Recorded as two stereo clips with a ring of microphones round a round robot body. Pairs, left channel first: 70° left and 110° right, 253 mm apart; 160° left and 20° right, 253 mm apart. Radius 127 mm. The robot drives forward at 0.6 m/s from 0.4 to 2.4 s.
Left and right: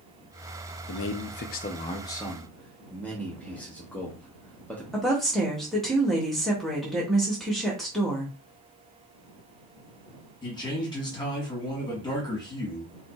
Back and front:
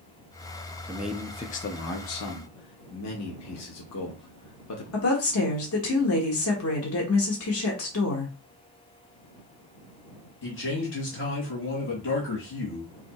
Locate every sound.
0.9 s a man speaking: 55° left, 0.6 m; by 4.8 s 150° left, 0.8 m
4.9 s a woman speaking: 155° left, 1.0 m
10.4 s a man speaking: 135° left, 1.4 m